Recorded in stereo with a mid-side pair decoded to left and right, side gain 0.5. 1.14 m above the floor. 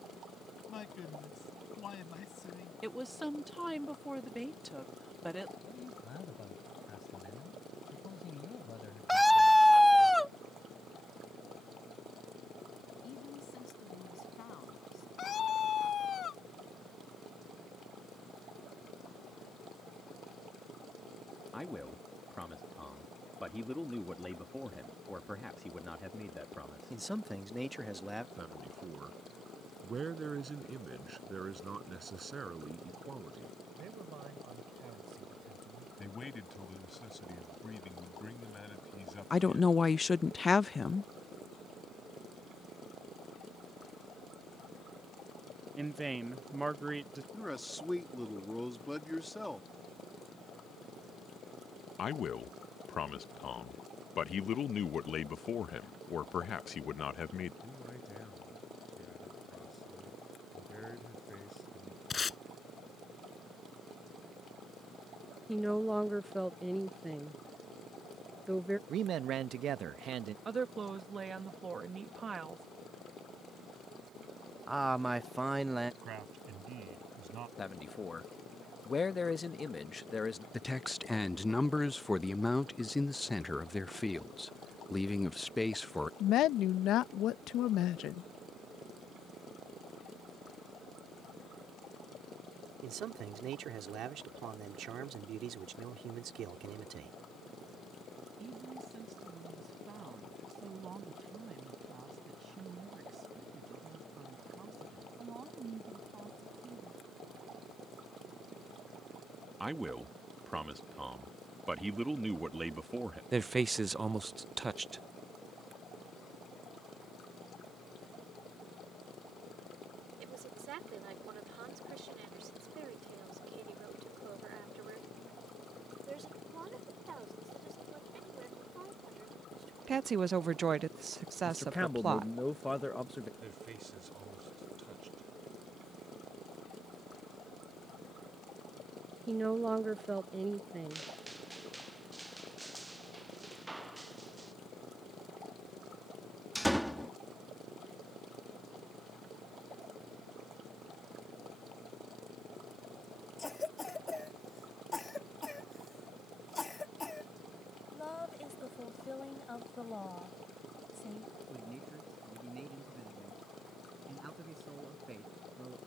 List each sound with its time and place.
0.7 s a man speaking: 50° left
2.8 s a woman speaking: 5° right
5.6 s a man speaking: 45° left
9.1 s a scream: straight ahead
13.0 s a woman speaking: 60° left
15.2 s a scream: 50° left
21.5 s a man speaking: 5° left
26.9 s a man speaking: straight ahead
28.4 s a man speaking: 35° right
33.8 s a man speaking: 65° right
36.0 s a man speaking: 25° left
39.3 s a woman speaking: 30° left
45.8 s a man speaking: 20° right
47.3 s a man speaking: 5° left
52.0 s a man speaking: 50° left
57.6 s a man speaking: 20° left
62.1 s tape being pulled: 30° left
65.5 s a woman speaking: 10° right
68.9 s a man speaking: 60° right
70.5 s a woman speaking: 40° right
74.7 s a man speaking: 15° right
76.0 s a man speaking: 65° right
77.6 s a man speaking: 30° left
80.5 s a man speaking: 10° left
86.2 s a woman speaking: 65° left
92.8 s a man speaking: 65° right
98.4 s a woman speaking: 45° right
105.2 s a woman speaking: 45° right
109.6 s a man speaking: 15° right
113.3 s a man speaking: 25° right
120.2 s a woman speaking: 70° right
126.1 s a woman speaking: 40° right
129.9 s a woman speaking: 45° right
131.4 s a man speaking: 5° left
133.4 s a man speaking: 40° right
139.3 s a woman speaking: 25° right
140.9 s footsteps: 15° right
146.6 s a door slam: 5° right
153.4 s a cough: 20° left
157.9 s a woman speaking: 20° left
161.5 s a man speaking: 25° right